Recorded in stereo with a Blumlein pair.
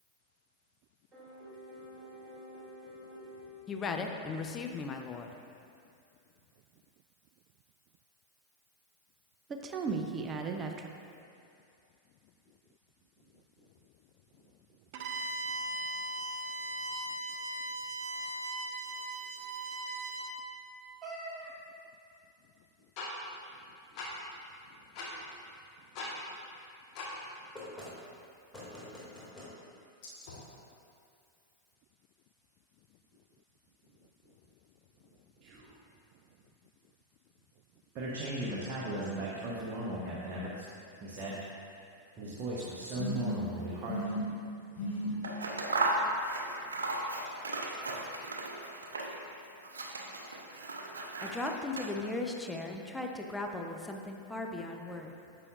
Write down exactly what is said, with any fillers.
He read it and received me, my lord. But tell me, he added after... Better change your metabolism back towards normal, habits, he said. His voice was so normal and hearty. I dropped into the nearest chair and tried to grapple with something far beyond words.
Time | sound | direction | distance
1.1 | a piano | 5° right | 2.5 m
3.7 | a woman speaking | 25° left | 0.6 m
9.5 | a woman speaking | 25° right | 0.7 m
14.9 | a violin | 50° right | 0.6 m
21.0 | a cat meowing | 15° right | 1.3 m
23.0 | ticking | 40° left | 1.4 m
27.6 | knocking | 15° left | 2.5 m
30.0 | a gunshot | 50° left | 1.6 m
35.4 | whispering | 25° right | 2.5 m
38.0 | a man speaking | 35° right | 1.1 m
43.0 | a phone buzzing | 45° left | 2 m
45.2 | scissors | 70° right | 0.7 m
51.2 | a woman speaking | 5° left | 0.7 m